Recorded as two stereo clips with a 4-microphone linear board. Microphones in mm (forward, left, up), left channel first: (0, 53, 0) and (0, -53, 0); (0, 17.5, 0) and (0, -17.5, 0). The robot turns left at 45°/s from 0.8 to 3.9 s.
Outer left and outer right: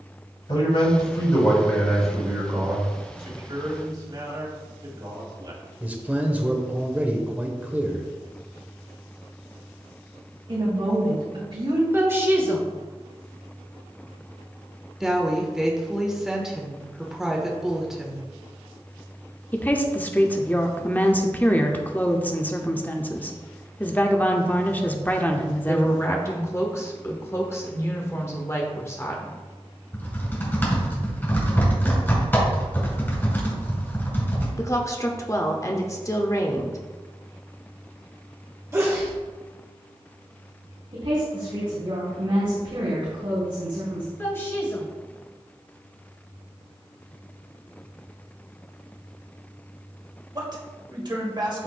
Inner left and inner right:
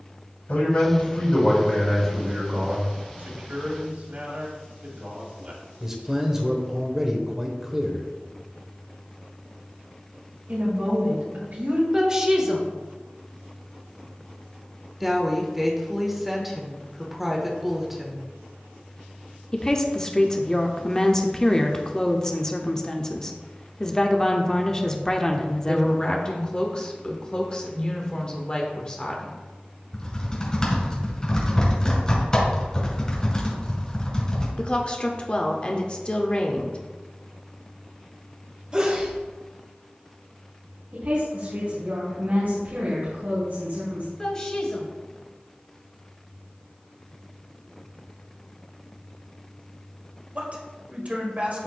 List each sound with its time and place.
0.5 s a man speaking: 50° left, 3 m; by 2.9 s 45° right, 3 m
3.2 s a man speaking: 100° right, 3 m; by 5.6 s 135° right, 3 m
5.8 s a man speaking: 15° right (ahead or behind), 1.4 m
10.5 s a woman speaking: 60° right (ahead or behind), 2.5 m
11.9 s a woman speaking: 20° right (ahead or behind), 1.4 m
15.0 s a woman speaking: 5° right (ahead or behind), 1.4 m
19.5 s a woman speaking: 15° left (ahead or behind), 0.7 m
25.7 s a woman speaking: 25° left (ahead or behind), 0.9 m
29.9 s typing on a keyboard: 20° left (ahead or behind), 2.5 m
34.6 s a woman speaking: 30° left (ahead or behind), 0.8 m
38.7 s a sneeze: 30° right (ahead or behind), 1.2 m
40.9 s a woman speaking: 70° right (ahead or behind), 3 m
44.2 s a woman speaking: 25° left (ahead or behind), 1.8 m
50.4 s a man speaking: 45° right (ahead or behind), 1.7 m